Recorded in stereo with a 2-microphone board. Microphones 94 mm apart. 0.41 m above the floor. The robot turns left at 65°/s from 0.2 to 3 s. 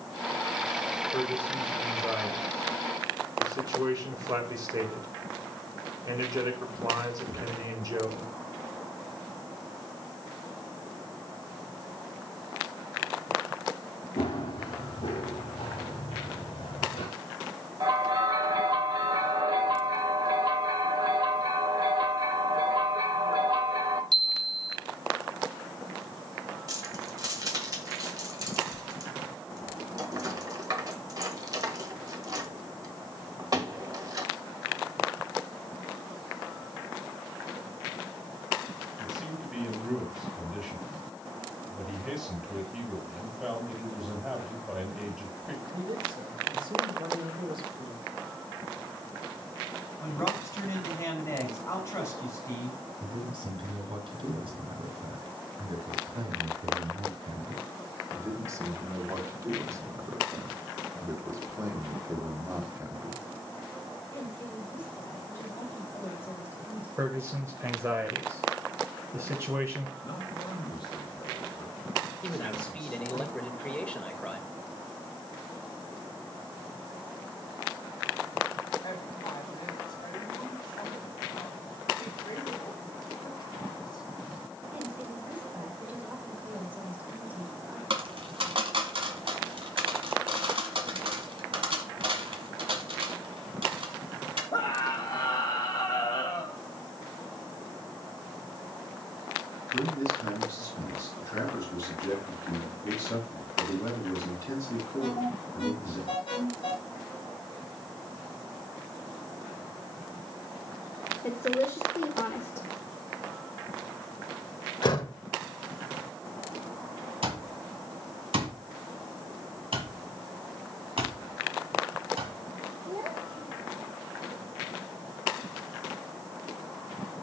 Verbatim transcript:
for diffuse anxiety. The situation flatly stated. Energetic replies of Kennedy and Joe. Hastened to it eagerly and found that it was inhabited by an aged priest. I did so, and soon the government was approved. When rocks turn into ham and eggs, I'll trust you, Steve. I didn't seem to know what to do, as a matter of fact, and it was plain that they were not Kennedy. I didn't seem to know what to do, as a matter of fact, and it was plain that they were not Kennedy. Ferguson's anxieties. The situation. Not harmlessly, however. He would outspeed any leopard in creation, I cried. Every five minutes, everyone was shouting out, "A greater ultimate fortress." Hence it is this fact which is often called his unstinted pride. During this time of suspense, the trappers were subjected to great suffering, for the weather was intensely cold, and they possessed... It's deliciously honest.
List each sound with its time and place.
1.1 s a man speaking: 50° left, 2 m; by 8.3 s 70° right, 2 m
7.3 s knocking: 60° right (ahead or behind), 2.5 m
14.2 s running footsteps: 70° left (ahead or behind), 2.0 m; by 17.1 s 85° left, 3.5 m
17.8 s a bell: 50° right (ahead or behind), 1.3 m
24.1 s a chime: 50° right (ahead or behind), 0.5 m
26.7 s keys jangling: 40° right (ahead or behind), 1.5 m
39.0 s a man speaking: 10° right (ahead or behind), 2.5 m
45.6 s a man speaking: 60° right (ahead or behind), 1.9 m
50.0 s a man speaking: 30° left (ahead or behind), 4 m
53.0 s a man speaking: 70° right (ahead or behind), 5 m
58.1 s a man speaking: 35° right (ahead or behind), 2 m
64.1 s a woman speaking: 30° left (ahead or behind), 6.5 m
67.0 s a man speaking: 30° right (ahead or behind), 1.3 m
70.0 s a man speaking: 55° left (ahead or behind), 4.5 m
72.2 s a man speaking: 15° left (ahead or behind), 1.6 m
78.8 s a woman speaking: 50° left (ahead or behind), 3 m
84.7 s a woman speaking: 20° right (ahead or behind), 3 m
87.9 s a dropped coin: 70° right (ahead or behind), 1.5 m
94.5 s a scream: 50° left (ahead or behind), 1.8 m
99.7 s a man speaking: 40° left (ahead or behind), 7.5 m
105.0 s an alarm: 65° left (ahead or behind), 8 m
111.2 s a woman speaking: 25° left (ahead or behind), 1.1 m
114.8 s a door slam: 50° left (ahead or behind), 0.8 m
117.2 s an alarm clock: 75° right (ahead or behind), 2.0 m
122.9 s a child speaking: 70° right (ahead or behind), 5.5 m